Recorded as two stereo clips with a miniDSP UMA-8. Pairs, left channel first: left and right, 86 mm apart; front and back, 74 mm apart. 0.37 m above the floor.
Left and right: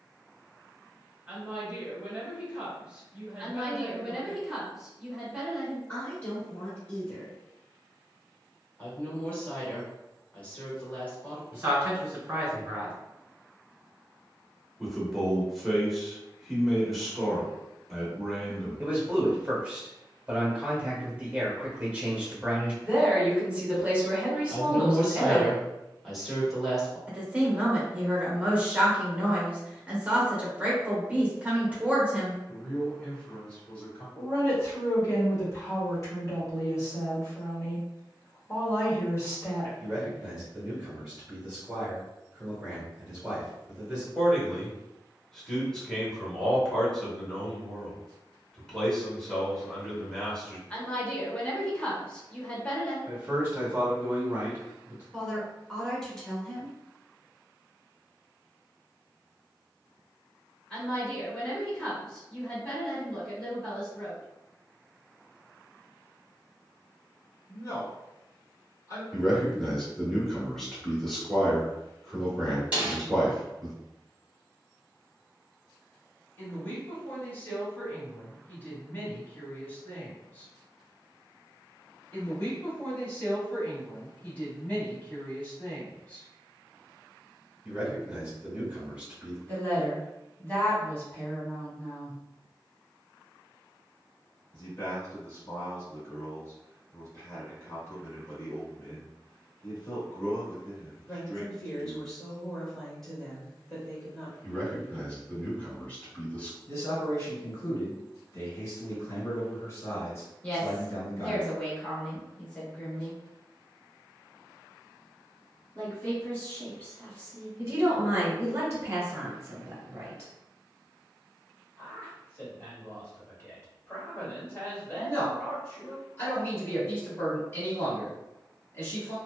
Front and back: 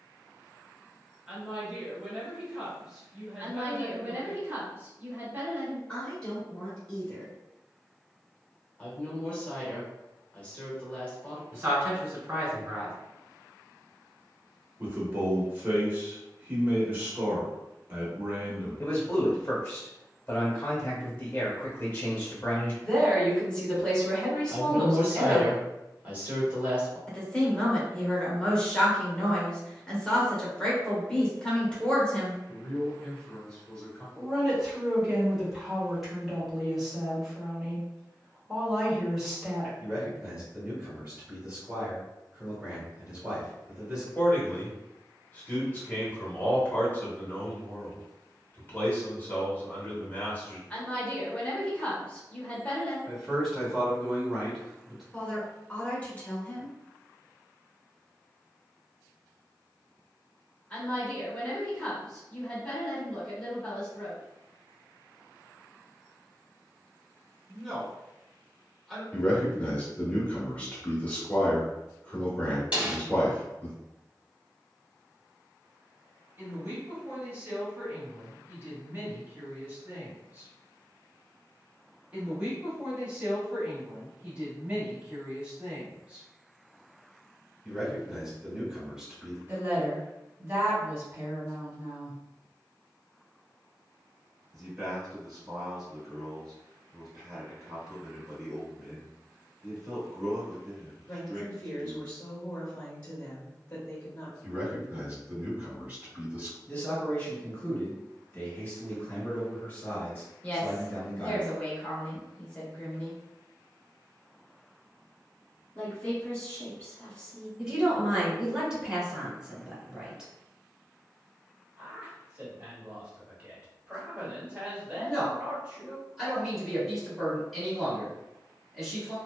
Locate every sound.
1.3 s a woman speaking: 115° right, 1.2 m
3.4 s a woman speaking: 165° right, 0.9 m
5.9 s a woman speaking: 55° left, 0.9 m
8.8 s a woman speaking: 45° left, 1.0 m
11.5 s a man speaking: 145° right, 1.3 m
14.8 s a man speaking: straight behind, 0.9 m
18.8 s a man speaking: 40° right, 1.0 m
22.8 s a woman speaking: 60° right, 1.2 m
24.5 s a woman speaking: straight behind, 1.2 m
27.1 s a woman speaking: 60° right, 0.8 m
32.5 s a man speaking: 55° left, 1.3 m
34.1 s a woman speaking: 90° left, 1.4 m
39.8 s a man speaking: 150° right, 1.3 m
44.1 s a man speaking: 10° left, 1.0 m
50.7 s a woman speaking: 35° left, 0.9 m
53.1 s a man speaking: 100° right, 0.8 m
55.1 s a woman speaking: 15° left, 1.1 m
60.7 s a woman speaking: 45° left, 1.0 m
67.5 s a man speaking: 90° left, 1.3 m
69.1 s a man speaking: 10° left, 1.0 m
72.7 s a snare drum: 135° right, 1.5 m
76.4 s a woman speaking: 140° left, 1.7 m
82.1 s a woman speaking: 125° left, 1.3 m
87.7 s a man speaking: 125° right, 1.4 m
89.5 s a woman speaking: 140° left, 1.7 m
94.5 s a man speaking: 100° left, 1.1 m
101.1 s a woman speaking: 10° left, 0.9 m
104.4 s a man speaking: 140° left, 1.5 m
106.7 s a man speaking: 55° left, 1.7 m
110.4 s a woman speaking: 35° left, 0.9 m
115.8 s a woman speaking: 40° left, 1.6 m
117.6 s a woman speaking: 110° right, 0.9 m
121.8 s a man speaking: 130° left, 1.7 m
125.0 s a man speaking: 95° left, 1.3 m